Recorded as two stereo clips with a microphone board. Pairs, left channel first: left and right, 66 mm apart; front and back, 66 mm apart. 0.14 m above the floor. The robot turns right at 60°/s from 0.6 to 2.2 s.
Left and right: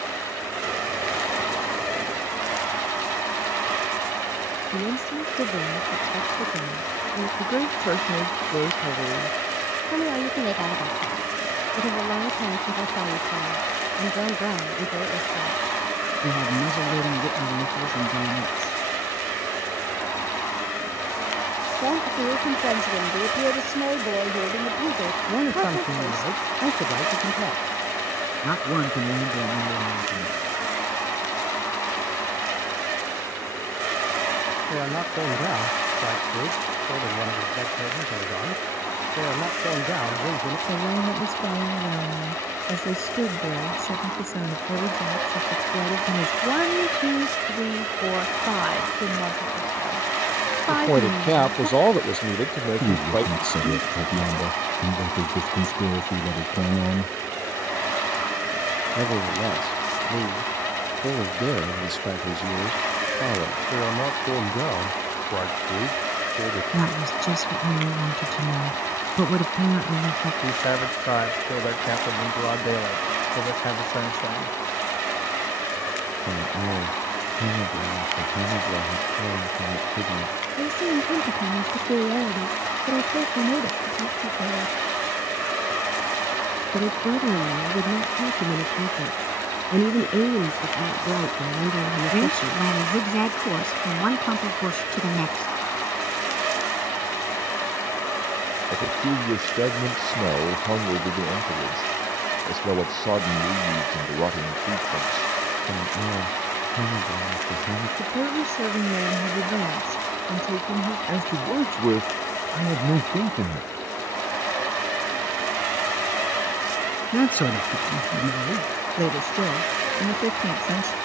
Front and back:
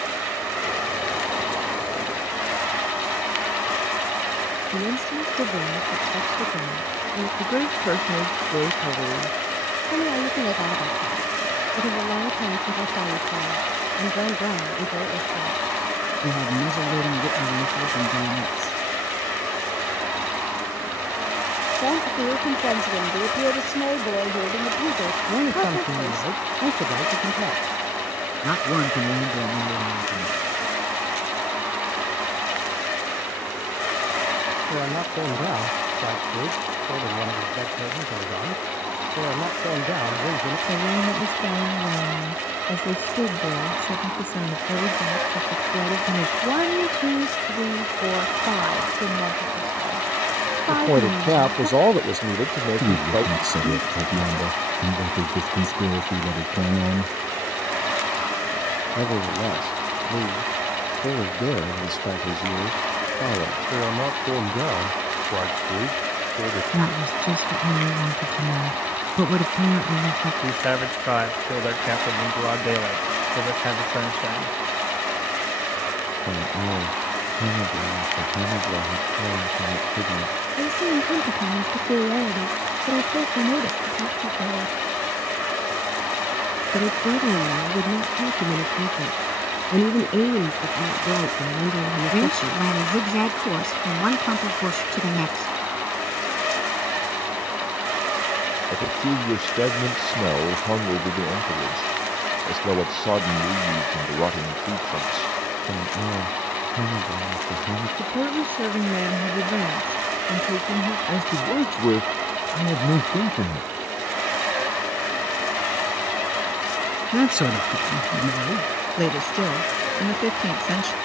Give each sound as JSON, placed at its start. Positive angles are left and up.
{"t": 4.7, "sound": "a woman speaking", "azimuth_deg": 140}
{"t": 7.4, "sound": "a woman speaking", "azimuth_deg": 50}
{"t": 9.9, "sound": "a woman speaking", "azimuth_deg": 10}
{"t": 16.2, "sound": "a man speaking", "azimuth_deg": 15}
{"t": 21.8, "sound": "a woman speaking", "azimuth_deg": -45}
{"t": 25.3, "sound": "a man speaking", "azimuth_deg": -175}
{"t": 28.4, "sound": "a man speaking", "azimuth_deg": 70}
{"t": 34.7, "sound": "a man speaking", "azimuth_deg": -165}
{"t": 40.7, "sound": "a woman speaking", "azimuth_deg": 55}
{"t": 46.4, "sound": "a woman speaking", "azimuth_deg": -165}
{"t": 50.7, "sound": "a man speaking", "azimuth_deg": 165}
{"t": 52.8, "sound": "a man speaking", "azimuth_deg": 170}
{"t": 59.0, "sound": "a man speaking", "azimuth_deg": 5}
{"t": 63.7, "sound": "a man speaking", "azimuth_deg": 135}
{"t": 66.7, "sound": "a woman speaking", "azimuth_deg": 180}
{"t": 70.4, "sound": "a man speaking", "azimuth_deg": 105}
{"t": 76.3, "sound": "a man speaking", "azimuth_deg": -115}
{"t": 80.6, "sound": "a woman speaking", "azimuth_deg": -135}
{"t": 86.7, "sound": "a woman speaking", "azimuth_deg": -45}
{"t": 92.1, "sound": "a woman speaking", "azimuth_deg": 55}
{"t": 98.7, "sound": "a man speaking", "azimuth_deg": -100}
{"t": 105.7, "sound": "a man speaking", "azimuth_deg": -25}
{"t": 108.0, "sound": "a woman speaking", "azimuth_deg": -125}
{"t": 111.1, "sound": "a man speaking", "azimuth_deg": -35}
{"t": 117.1, "sound": "a man speaking", "azimuth_deg": 125}
{"t": 119.0, "sound": "a woman speaking", "azimuth_deg": -85}